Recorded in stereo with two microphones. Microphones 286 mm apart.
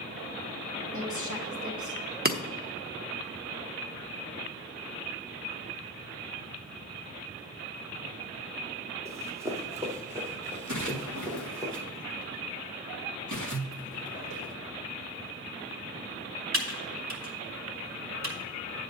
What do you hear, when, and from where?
0.9 s a woman speaking: 75° right (ahead or behind), 1.7 m
2.2 s breaking glass: 30° right (ahead or behind), 1.0 m
9.1 s running footsteps: 10° right (ahead or behind), 1.9 m
10.7 s a splash: 75° right (ahead or behind), 1.8 m
16.5 s typing on a keyboard: 60° right (ahead or behind), 1.9 m